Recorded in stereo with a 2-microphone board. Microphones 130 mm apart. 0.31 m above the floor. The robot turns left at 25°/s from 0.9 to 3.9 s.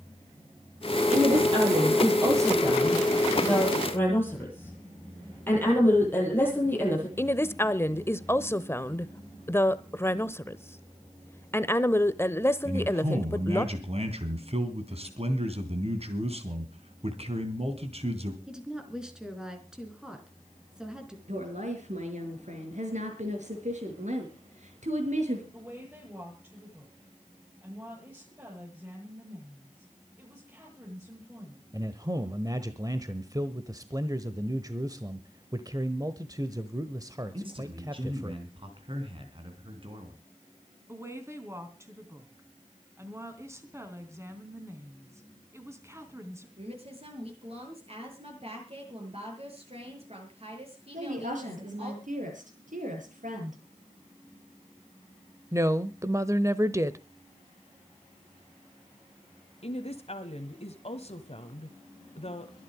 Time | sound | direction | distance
1.1 | a woman speaking | 125° right | 9.5 m
7.2 | a woman speaking | 20° left (ahead or behind) | 1.0 m
12.7 | a man speaking | 50° right (ahead or behind) | 3.5 m
18.5 | a woman speaking | 5° right (ahead or behind) | 3.5 m
21.3 | a woman speaking | 65° right (ahead or behind) | 6 m
25.5 | a woman speaking | 20° right (ahead or behind) | 9.5 m
31.7 | a man speaking | 30° right (ahead or behind) | 1.2 m
37.3 | a man speaking | 45° right (ahead or behind) | 4 m
40.9 | a woman speaking | 20° right (ahead or behind) | 3.5 m
46.6 | a woman speaking | 50° right (ahead or behind) | 7 m
50.9 | a woman speaking | 80° right | 8 m
55.5 | a woman speaking | 25° right (ahead or behind) | 1.0 m
59.6 | a woman speaking | 50° left (ahead or behind) | 1.5 m